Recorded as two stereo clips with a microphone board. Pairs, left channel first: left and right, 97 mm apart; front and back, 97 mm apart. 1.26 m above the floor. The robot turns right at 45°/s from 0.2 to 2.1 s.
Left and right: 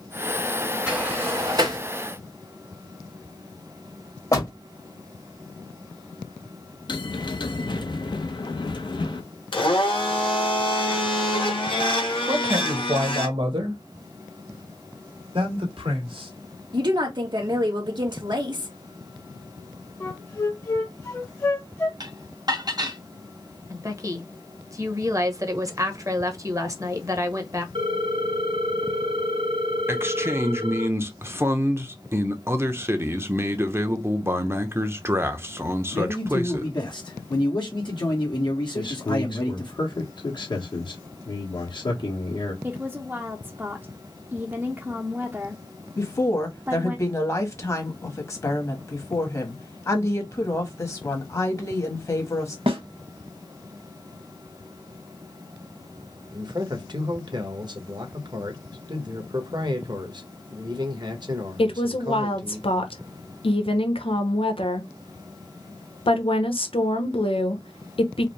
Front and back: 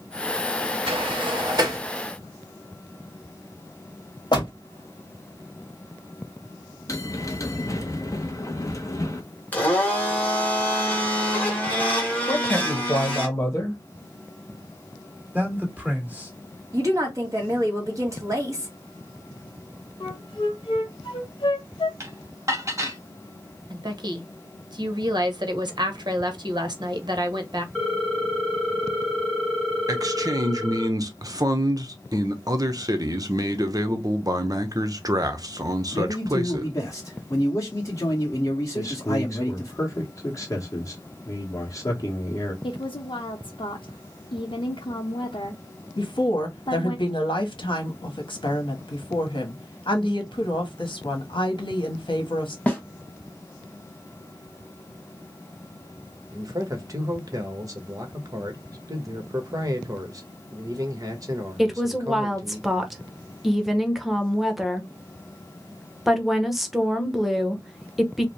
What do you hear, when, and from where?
0.9 s a sliding door: 170° right, 1.7 m; by 1.8 s 130° right, 1.7 m
4.3 s a door slam: 40° left, 1.7 m
6.9 s a bell: 55° left, 0.8 m
9.5 s a blender: 70° left, 1.6 m
12.3 s a man speaking: 75° right, 1.2 m
15.3 s a man speaking: 110° right, 2 m
16.7 s a woman speaking: 125° right, 2.0 m
20.0 s a flute: 30° left, 1.3 m
22.0 s dishes clattering: 130° right, 1.0 m
23.7 s a woman speaking: 145° right, 1.0 m
27.8 s a ringtone: 95° right, 2.5 m
29.9 s a man speaking: 145° right, 0.8 m
35.9 s a man speaking: 55° left, 1.4 m
38.7 s a man speaking: 55° left, 1.5 m
42.6 s a woman speaking: 20° right, 0.7 m
46.0 s a woman speaking: 30° left, 1.5 m
52.7 s a snare drum: 75° right, 1.4 m
56.3 s a man speaking: 130° right, 1.2 m
61.6 s a woman speaking: 90° left, 0.9 m